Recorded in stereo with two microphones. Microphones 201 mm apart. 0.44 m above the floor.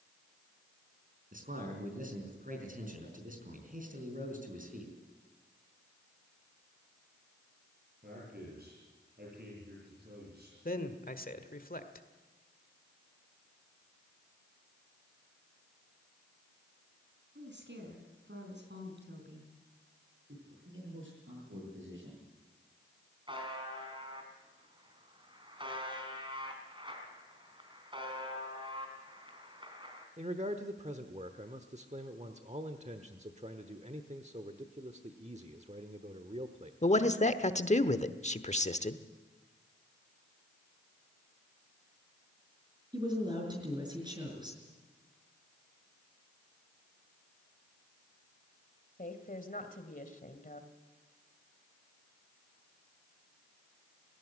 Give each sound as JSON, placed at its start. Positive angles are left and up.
{"t": 1.3, "sound": "a man speaking", "side_deg": -45, "distance_m": 5.0}
{"t": 8.0, "sound": "a man speaking", "side_deg": -50, "distance_m": 9.0}
{"t": 10.7, "sound": "a man speaking", "side_deg": 45, "distance_m": 1.6}
{"t": 17.4, "sound": "a woman speaking", "side_deg": -65, "distance_m": 5.0}
{"t": 20.3, "sound": "a man speaking", "side_deg": -75, "distance_m": 10.0}
{"t": 23.3, "sound": "a buzzer", "side_deg": -25, "distance_m": 3.5}
{"t": 30.2, "sound": "a man speaking", "side_deg": -35, "distance_m": 1.1}
{"t": 36.8, "sound": "a man speaking", "side_deg": 35, "distance_m": 1.0}
{"t": 42.9, "sound": "a woman speaking", "side_deg": -20, "distance_m": 5.5}
{"t": 49.0, "sound": "a woman speaking", "side_deg": 45, "distance_m": 2.0}